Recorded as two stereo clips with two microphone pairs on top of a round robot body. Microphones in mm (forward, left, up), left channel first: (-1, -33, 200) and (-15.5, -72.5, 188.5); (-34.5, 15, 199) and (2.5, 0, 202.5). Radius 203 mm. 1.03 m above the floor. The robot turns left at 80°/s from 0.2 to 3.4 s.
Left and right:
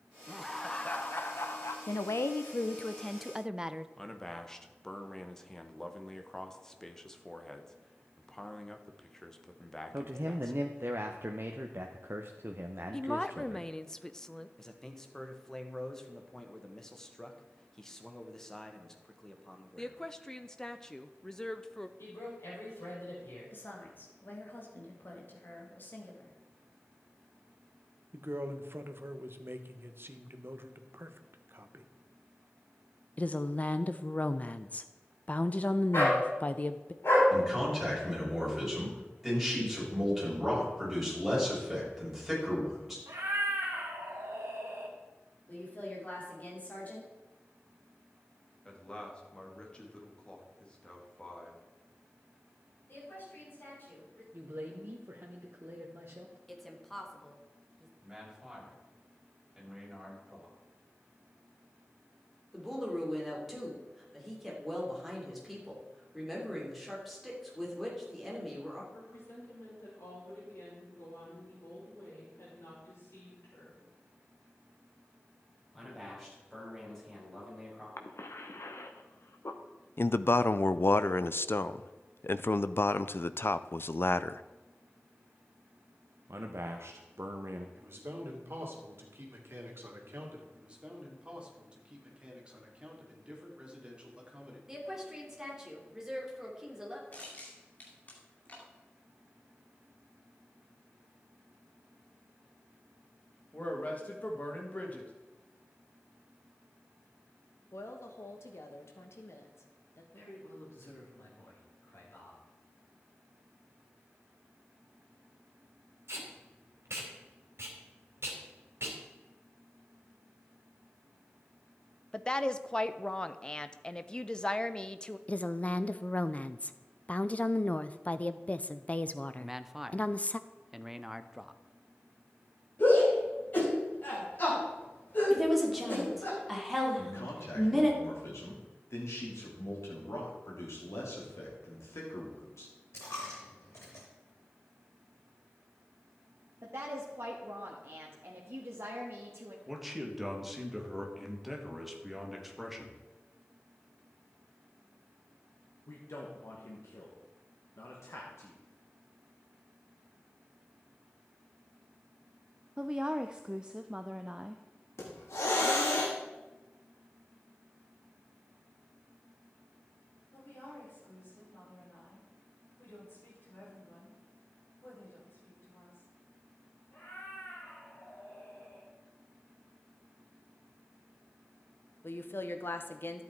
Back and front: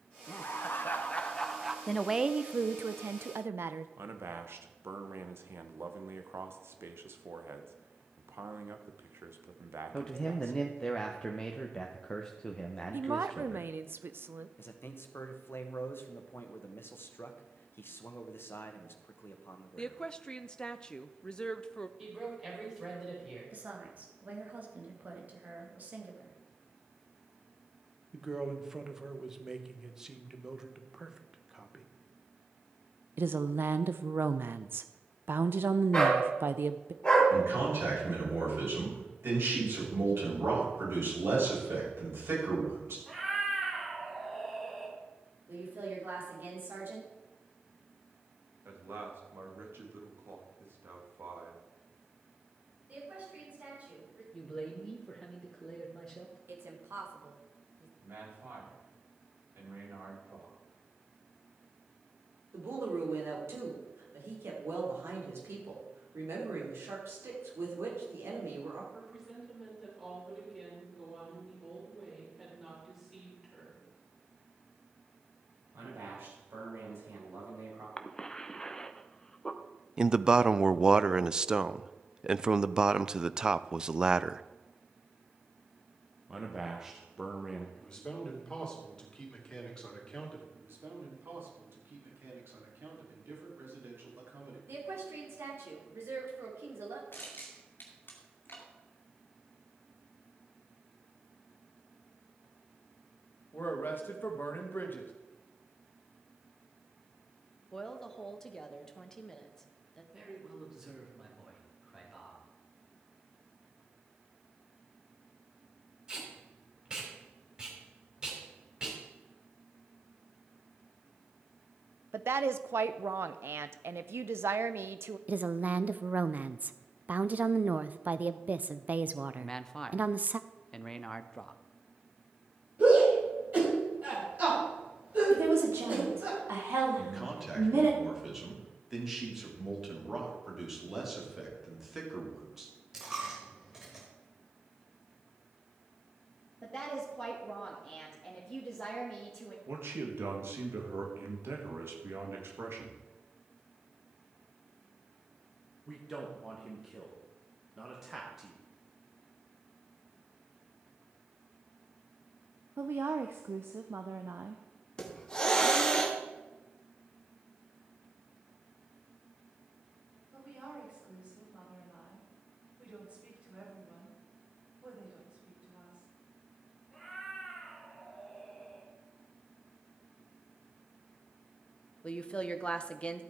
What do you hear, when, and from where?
0.3 s laughter: straight behind, 1.3 m; by 1.8 s 60° left, 1.3 m
1.9 s a woman speaking: 85° left, 0.6 m; by 3.9 s 40° right, 0.6 m
4.0 s a man speaking: 15° right, 1.3 m
9.9 s a man speaking: 130° right, 0.9 m
12.9 s a woman speaking: 15° right, 0.8 m
14.6 s a man speaking: 155° left, 1.3 m
19.8 s a woman speaking: 170° left, 0.8 m
22.0 s a man speaking: 55° left, 5.5 m
23.5 s a woman speaking: 25° left, 2 m
28.1 s a man speaking: 100° right, 1.3 m
33.2 s a woman speaking: 10° left, 0.5 m
35.9 s a dog barking: 90° left, 5 m
37.3 s a man speaking: 25° right, 7 m
43.1 s a cat meowing: 105° right, 2 m
45.5 s a woman speaking: 15° left, 3 m
48.6 s a man speaking: straight ahead, 2.5 m
52.9 s a woman speaking: 30° left, 7 m
54.3 s a man speaking: 120° right, 1.5 m
56.5 s a woman speaking: 20° right, 2 m
58.0 s a man speaking: 30° right, 6.5 m
62.5 s a woman speaking: 20° right, 3 m
68.9 s a woman speaking: 65° left, 5 m
75.7 s a man speaking: 15° right, 6 m
78.0 s a cough: 85° left, 1.1 m
80.0 s a man speaking: 50° left, 0.6 m
86.3 s a man speaking: 100° right, 0.9 m
87.8 s a man speaking: 130° right, 2.5 m
90.5 s a man speaking: 45° right, 3 m
94.7 s a woman speaking: 30° right, 3 m
97.1 s crushing: 125° left, 2.5 m
103.5 s a man speaking: 130° left, 1.7 m
107.7 s a woman speaking: 85° left, 1.4 m
110.1 s a man speaking: 55° left, 3.5 m
116.1 s tape being pulled: 90° right, 2.5 m
122.1 s a woman speaking: 5° right, 0.5 m
125.3 s a woman speaking: 5° left, 0.7 m
129.4 s a man speaking: 145° right, 0.8 m
132.8 s a shout: 25° left, 5.5 m
135.3 s a woman speaking: 20° right, 3 m
137.0 s a man speaking: 60° left, 3 m
142.9 s a dropped coin: 55° left, 1.0 m
146.6 s a woman speaking: 125° right, 1.6 m
149.7 s a man speaking: 30° right, 2 m
155.9 s a man speaking: 60° left, 1.6 m
162.8 s a woman speaking: 45° right, 0.6 m
165.0 s a hiss: 90° left, 1.3 m
170.3 s a woman speaking: 40° left, 6.5 m
176.9 s a cat meowing: 75° left, 3 m
182.0 s a woman speaking: 105° left, 1.0 m